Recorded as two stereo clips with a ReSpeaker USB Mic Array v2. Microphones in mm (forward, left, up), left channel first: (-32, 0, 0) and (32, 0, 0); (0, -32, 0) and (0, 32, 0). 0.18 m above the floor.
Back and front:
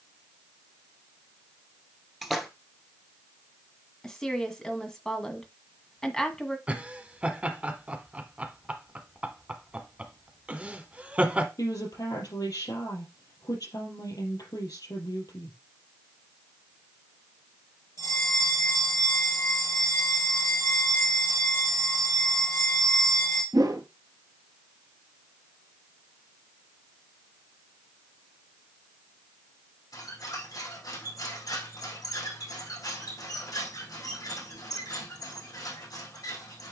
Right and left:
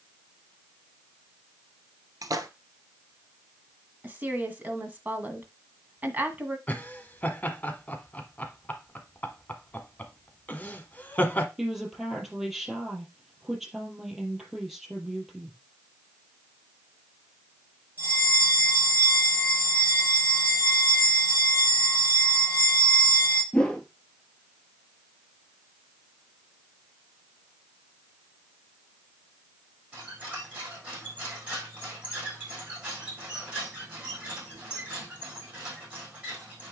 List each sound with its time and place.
2.2 s a splash: 90° left, 1.0 m
4.0 s a woman speaking: 105° left, 1.4 m
6.7 s laughter: 50° right, 1.3 m
11.6 s a woman speaking: 170° left, 4.5 m
18.0 s a bell: 145° left, 5 m
23.5 s a whoosh: 15° right, 1.0 m
29.9 s a squeak: 160° left, 5 m